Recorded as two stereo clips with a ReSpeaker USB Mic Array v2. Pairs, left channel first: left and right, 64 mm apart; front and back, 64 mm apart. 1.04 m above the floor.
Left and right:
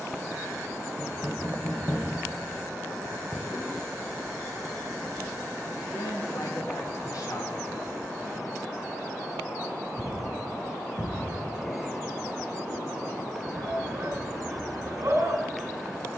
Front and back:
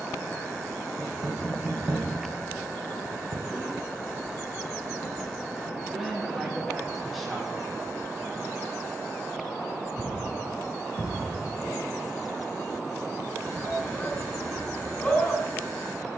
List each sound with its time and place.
1.0 s knocking: 70° left, 3.5 m
3.3 s a thud: 155° left, 1.9 m
5.9 s a woman speaking: 95° left, 2 m
10.0 s a thud: 40° right, 6 m
13.6 s a shout: 60° right, 3.5 m